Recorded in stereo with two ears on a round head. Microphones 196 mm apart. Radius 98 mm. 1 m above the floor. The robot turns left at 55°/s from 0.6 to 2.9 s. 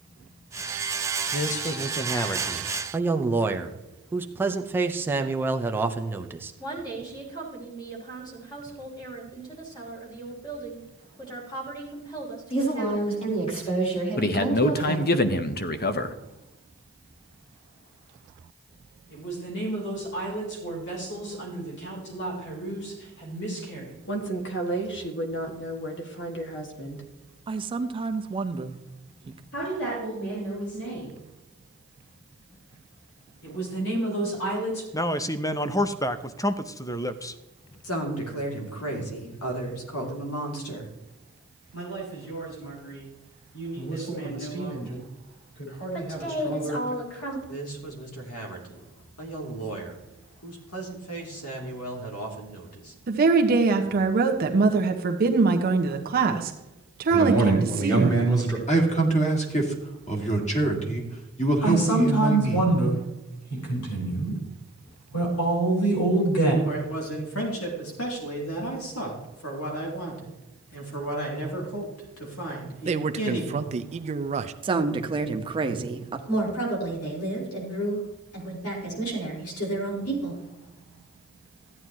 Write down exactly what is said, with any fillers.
This was Mister Hammerton, a young lawyer, whose pleasant face Samuel had often noticed. One day she accompanied me upon some household errand into the cellar of the old building, which our poverty compelled us to These alarms and the exposure had But he had no time given him to recover. It was the name of those islets where vessels under the Count de la Pérouse had miscarried. Once in Calais, she would not know where to find her husband. I sometimes wonder. He... How did that old man know his name? It was the name of those islets. Now I see men on horseback with trumpets to their lips. Some declared him crazy, others called him a monster. My life is yours, Marguerite. You need this man no longer. Could hardly have a stronger... This was Mister Hammerton, a young lawyer, whose pleasant face Samuel had often noticed. The very day after I wrote that Mother had forbidden my going to the class, Charlie came to see me. The young man was. I have come to ask if, of your charity, you will help me. I sometimes wonder, he continued, where all the old gang. For it was in friendship especially that I sought for what I wanted, and for what I never hoped to find. They were to confront the eager rush. Some declared him crazy. More probably they lived and grew and went back as missionaries to their own people.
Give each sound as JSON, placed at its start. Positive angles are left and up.
{"t": 1.3, "sound": "a man speaking", "azimuth_deg": 70, "distance_m": 0.8}
{"t": 6.6, "sound": "a woman speaking", "side_deg": 20, "distance_m": 3.0}
{"t": 12.5, "sound": "a woman speaking", "side_deg": 30, "distance_m": 4.0}
{"t": 14.2, "sound": "a man speaking", "side_deg": 50, "distance_m": 0.8}
{"t": 19.1, "sound": "a woman speaking", "side_deg": 60, "distance_m": 3.5}
{"t": 24.1, "sound": "a woman speaking", "side_deg": 60, "distance_m": 1.9}
{"t": 27.5, "sound": "a man speaking", "side_deg": -25, "distance_m": 0.9}
{"t": 29.5, "sound": "a woman speaking", "side_deg": 75, "distance_m": 5.5}
{"t": 33.4, "sound": "a woman speaking", "side_deg": 70, "distance_m": 6.0}
{"t": 34.9, "sound": "a man speaking", "side_deg": 15, "distance_m": 0.5}
{"t": 37.8, "sound": "a woman speaking", "side_deg": 75, "distance_m": 2.5}
{"t": 41.7, "sound": "a man speaking", "side_deg": 65, "distance_m": 6.0}
{"t": 43.8, "sound": "a man speaking", "side_deg": 60, "distance_m": 5.5}
{"t": 45.9, "sound": "a woman speaking", "side_deg": 70, "distance_m": 4.0}
{"t": 47.5, "sound": "a man speaking", "side_deg": 80, "distance_m": 3.0}
{"t": 53.1, "sound": "a woman speaking", "side_deg": -45, "distance_m": 1.2}
{"t": 57.1, "sound": "a man speaking", "side_deg": 20, "distance_m": 4.0}
{"t": 58.7, "sound": "a man speaking", "side_deg": 35, "distance_m": 2.0}
{"t": 61.6, "sound": "a man speaking", "side_deg": 80, "distance_m": 4.5}
{"t": 66.7, "sound": "a man speaking", "side_deg": 75, "distance_m": 3.0}
{"t": 72.8, "sound": "a man speaking", "side_deg": -30, "distance_m": 0.7}
{"t": 74.6, "sound": "a woman speaking", "side_deg": -25, "distance_m": 1.1}
{"t": 76.3, "sound": "a woman speaking", "side_deg": 80, "distance_m": 4.5}